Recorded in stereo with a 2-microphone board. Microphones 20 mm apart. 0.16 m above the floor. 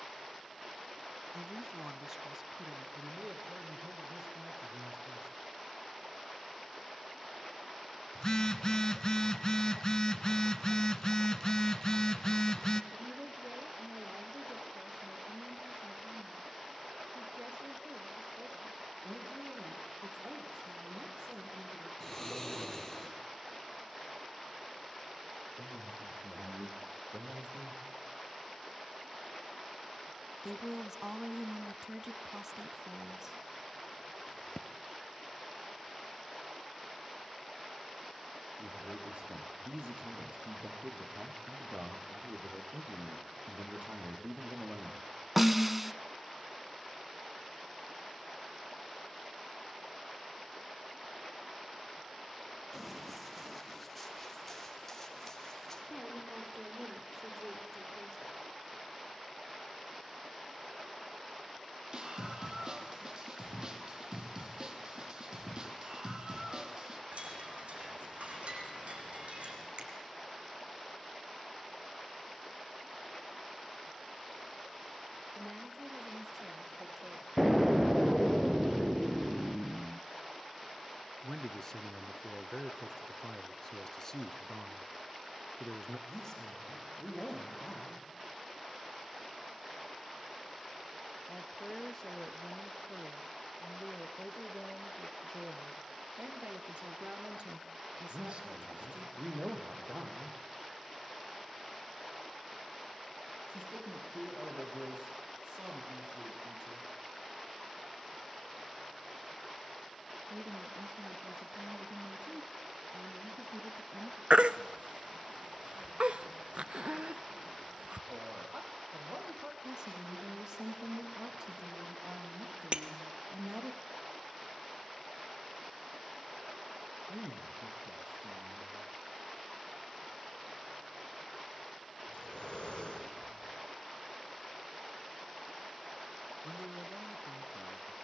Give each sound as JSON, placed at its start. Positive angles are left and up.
{"t": 1.3, "sound": "a woman speaking", "side_deg": -20, "distance_m": 1.2}
{"t": 3.0, "sound": "a man speaking", "side_deg": -30, "distance_m": 3.0}
{"t": 8.2, "sound": "a phone buzzing", "side_deg": 30, "distance_m": 1.2}
{"t": 12.9, "sound": "a woman speaking", "side_deg": -60, "distance_m": 4.0}
{"t": 19.0, "sound": "a woman speaking", "side_deg": -70, "distance_m": 7.5}
{"t": 22.0, "sound": "snoring", "side_deg": 10, "distance_m": 4.0}
{"t": 25.6, "sound": "a man speaking", "side_deg": -70, "distance_m": 7.5}
{"t": 30.4, "sound": "a woman speaking", "side_deg": -25, "distance_m": 1.6}
{"t": 34.3, "sound": "a crack", "side_deg": 40, "distance_m": 1.1}
{"t": 38.6, "sound": "a man speaking", "side_deg": -80, "distance_m": 5.0}
{"t": 45.4, "sound": "a snare drum", "side_deg": -5, "distance_m": 0.7}
{"t": 52.7, "sound": "running footsteps", "side_deg": -10, "distance_m": 2.5}
{"t": 55.9, "sound": "a woman speaking", "side_deg": -15, "distance_m": 4.0}
{"t": 61.9, "sound": "a scream", "side_deg": -40, "distance_m": 5.0}
{"t": 67.1, "sound": "a chime", "side_deg": -80, "distance_m": 7.5}
{"t": 69.8, "sound": "a finger snap", "side_deg": -55, "distance_m": 5.0}
{"t": 75.3, "sound": "a woman speaking", "side_deg": -20, "distance_m": 3.0}
{"t": 77.4, "sound": "an explosion", "side_deg": -10, "distance_m": 0.7}
{"t": 81.2, "sound": "a man speaking", "side_deg": 25, "distance_m": 1.4}
{"t": 86.1, "sound": "a man speaking", "side_deg": 20, "distance_m": 8.0}
{"t": 91.3, "sound": "a woman speaking", "side_deg": 15, "distance_m": 2.5}
{"t": 96.2, "sound": "a woman speaking", "side_deg": -65, "distance_m": 3.0}
{"t": 98.1, "sound": "a man speaking", "side_deg": -60, "distance_m": 5.0}
{"t": 103.5, "sound": "a man speaking", "side_deg": -50, "distance_m": 5.5}
{"t": 110.3, "sound": "a woman speaking", "side_deg": -60, "distance_m": 2.5}
{"t": 114.3, "sound": "a baby crying", "side_deg": -65, "distance_m": 0.8}
{"t": 118.1, "sound": "a man speaking", "side_deg": -75, "distance_m": 5.0}
{"t": 119.6, "sound": "a woman speaking", "side_deg": -40, "distance_m": 6.0}
{"t": 122.7, "sound": "breaking glass", "side_deg": -60, "distance_m": 2.0}
{"t": 127.1, "sound": "a man speaking", "side_deg": -20, "distance_m": 3.0}
{"t": 132.1, "sound": "breathing", "side_deg": 60, "distance_m": 6.5}
{"t": 136.4, "sound": "a man speaking", "side_deg": -5, "distance_m": 1.1}